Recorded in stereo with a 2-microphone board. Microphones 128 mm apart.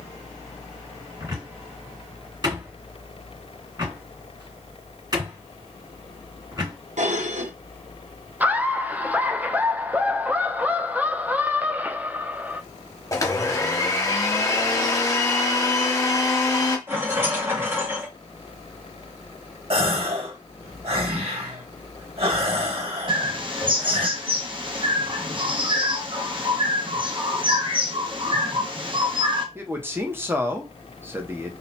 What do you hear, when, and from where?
1.2 s a cupboard door: 30° right (ahead or behind), 2.5 m
7.0 s dishes clattering: 70° right (ahead or behind), 0.8 m
8.4 s laughter: 15° right (ahead or behind), 0.6 m
13.1 s a blender: 25° left (ahead or behind), 0.9 m
16.9 s a rattle: 20° right (ahead or behind), 1.8 m
19.7 s a gasp: 50° right (ahead or behind), 1.3 m
23.1 s a bird: 40° right (ahead or behind), 0.9 m
29.6 s a man speaking: 20° right (ahead or behind), 0.7 m